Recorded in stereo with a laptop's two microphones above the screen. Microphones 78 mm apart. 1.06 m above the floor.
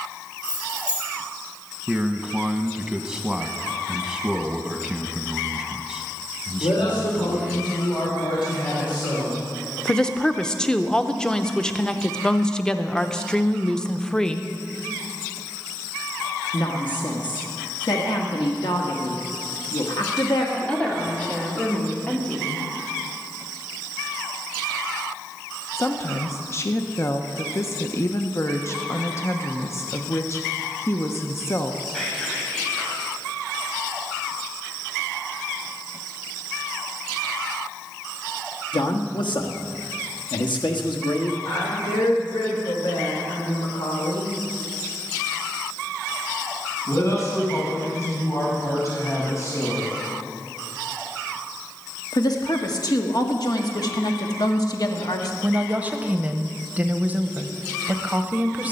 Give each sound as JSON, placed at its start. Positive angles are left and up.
{"t": 0.4, "sound": "keys jangling", "side_deg": -10, "distance_m": 5.0}
{"t": 1.9, "sound": "a man speaking", "side_deg": -5, "distance_m": 0.8}
{"t": 6.6, "sound": "a man speaking", "side_deg": 85, "distance_m": 3.5}
{"t": 9.8, "sound": "a woman speaking", "side_deg": 10, "distance_m": 0.6}
{"t": 16.5, "sound": "a woman speaking", "side_deg": 70, "distance_m": 1.3}
{"t": 20.6, "sound": "a woman speaking", "side_deg": 15, "distance_m": 3.5}
{"t": 25.8, "sound": "a woman speaking", "side_deg": 35, "distance_m": 0.9}
{"t": 31.9, "sound": "whispering", "side_deg": 0, "distance_m": 5.5}
{"t": 38.7, "sound": "a man speaking", "side_deg": 80, "distance_m": 1.3}
{"t": 41.5, "sound": "a woman speaking", "side_deg": 75, "distance_m": 4.5}
{"t": 46.9, "sound": "a man speaking", "side_deg": 45, "distance_m": 6.0}
{"t": 52.1, "sound": "a woman speaking", "side_deg": 60, "distance_m": 1.6}
{"t": 55.4, "sound": "a woman speaking", "side_deg": -20, "distance_m": 0.8}